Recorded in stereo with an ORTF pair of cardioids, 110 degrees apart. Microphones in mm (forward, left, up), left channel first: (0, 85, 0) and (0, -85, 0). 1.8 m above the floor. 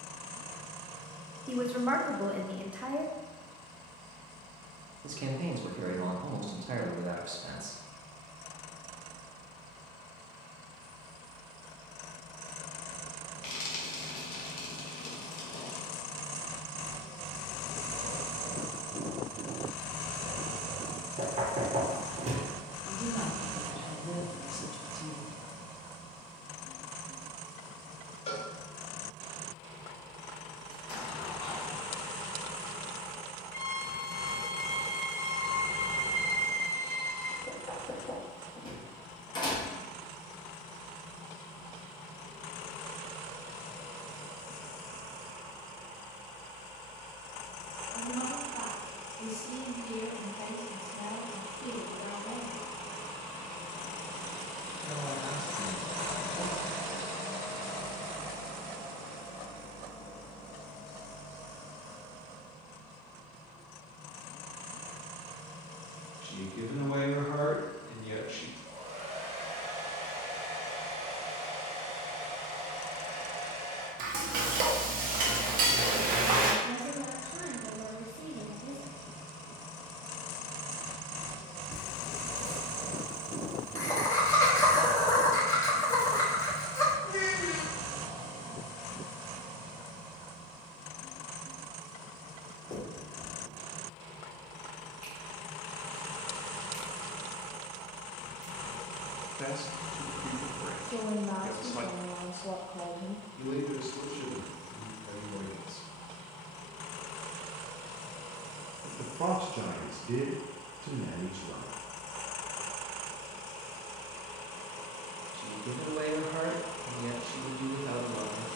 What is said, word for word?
He was remarkable in the entire... His campaigns were carried on almost entirely without expense. She'd given away her heart, and yet she... Fast to the people branch. So when Max was on, Swap called him. He laid there still shivering, heavy blankets. What the frost giants did to manage life. She had given away her heart, and yet she would do without a lover.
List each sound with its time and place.
1.5 s a woman speaking: 10° right, 0.8 m
5.0 s a man speaking: 50° right, 0.8 m
13.4 s frying: 70° left, 1.1 m
21.2 s knocking: 40° right, 1.1 m
22.9 s a woman speaking: straight ahead, 1.3 m
28.3 s a cowbell: 35° left, 0.7 m
30.7 s an explosion: 30° left, 1.9 m
33.5 s a violin: 15° left, 1.1 m
37.5 s knocking: 25° left, 1.5 m
47.9 s a woman speaking: 40° left, 1.6 m
54.8 s a man speaking: straight ahead, 1.5 m
66.2 s a man speaking: 40° left, 1.8 m
68.6 s a hair dryer: 35° right, 1.2 m
74.0 s frying: 60° right, 0.8 m
76.6 s a woman speaking: 35° right, 0.6 m
81.7 s laughter: 20° left, 1.4 m
87.0 s a child speaking: 15° left, 1.9 m
92.7 s a finger snap: 50° left, 1.5 m
99.4 s a man speaking: straight ahead, 0.9 m
100.8 s a woman speaking: 15° left, 0.7 m
103.4 s a man speaking: 65° left, 1.6 m
108.8 s a man speaking: 55° right, 0.6 m
115.3 s a man speaking: 70° right, 0.8 m